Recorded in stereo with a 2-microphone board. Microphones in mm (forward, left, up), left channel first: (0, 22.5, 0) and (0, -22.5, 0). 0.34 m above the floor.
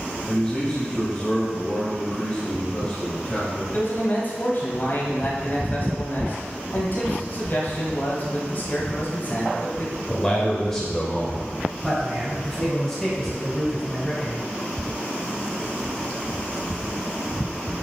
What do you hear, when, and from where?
0.3 s a man speaking: centre (ahead or behind), 2.5 m
3.7 s a man speaking: 45° left (ahead or behind), 1.8 m
10.1 s a man speaking: 10° left (ahead or behind), 1.0 m
11.8 s a man speaking: 5° left (ahead or behind), 3 m